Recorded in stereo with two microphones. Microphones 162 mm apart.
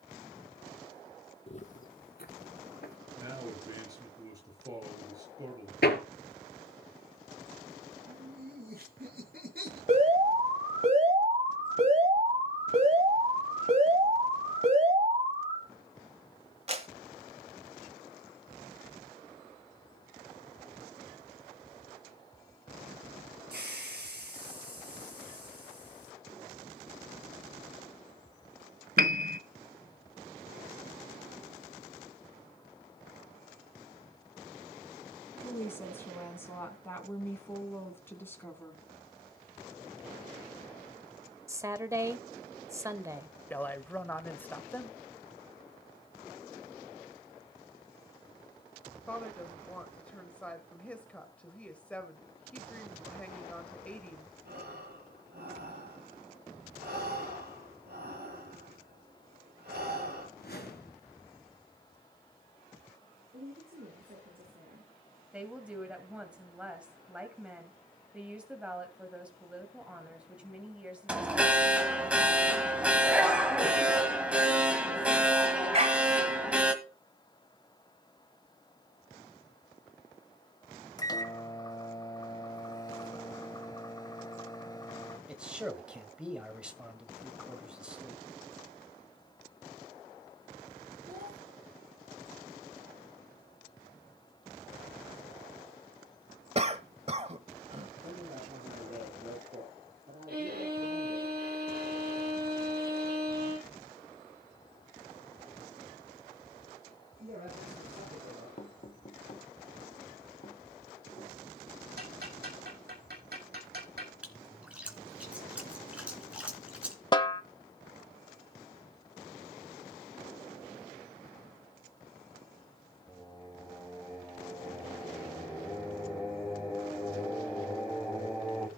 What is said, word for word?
Now advancement was to follow this orderly. Said Sir Lancelot, that were me full loath to discover. Saturday, Sunday. Shall I run on and stop them? Father doesn't want to turn aside from his cup till he is seventy. He dreams of hanging on to eighty. They will do it at once unless, like men, they use the ballot for those political honors which many years of It surely can't be, I responded, three quarters asleep.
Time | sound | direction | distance
1.5 | footsteps | 40° left (ahead or behind) | 0.5 m
3.2 | a man speaking | 25° right (ahead or behind) | 5 m
5.8 | hammering | 85° left | 2.0 m
8.1 | laughter | 70° right (ahead or behind) | 5 m
9.9 | an alarm | 45° right (ahead or behind) | 1.7 m
16.7 | a clap | 40° right (ahead or behind) | 0.9 m
23.5 | a hiss | 75° right (ahead or behind) | 3.5 m
29.0 | a piano | 65° right (ahead or behind) | 0.6 m
35.4 | a woman speaking | 15° left (ahead or behind) | 3 m
41.5 | a woman speaking | 20° right (ahead or behind) | 0.9 m
43.5 | a man speaking | 10° left (ahead or behind) | 0.9 m
49.1 | a woman speaking | 10° left (ahead or behind) | 1.4 m
54.5 | breathing | 75° right (ahead or behind) | 7 m
60.4 | a whoosh | 75° left (ahead or behind) | 2.5 m
63.3 | a woman speaking | 65° right (ahead or behind) | 4 m
65.3 | a woman speaking | 5° right (ahead or behind) | 2 m
71.1 | an alarm | 5° right (ahead or behind) | 1.7 m
75.7 | a dog barking | 40° right (ahead or behind) | 1.6 m
81.0 | a microwave | 25° left (ahead or behind) | 1.0 m
85.3 | a man speaking | 5° right (ahead or behind) | 1.8 m
91.1 | a child speaking | 60° right (ahead or behind) | 4 m
96.5 | a cough | 40° right (ahead or behind) | 1.0 m
98.0 | a man speaking | 50° right (ahead or behind) | 5.5 m
100.3 | a violin | 70° right (ahead or behind) | 7.5 m
107.2 | a man speaking | 55° right (ahead or behind) | 6.5 m
108.6 | knocking | 45° left (ahead or behind) | 1.1 m
112.0 | ticking | 75° right (ahead or behind) | 6 m
114.2 | a splash | 5° right (ahead or behind) | 2.5 m
117.1 | a snare drum | 30° left (ahead or behind) | 0.7 m
123.1 | singing | 5° right (ahead or behind) | 4 m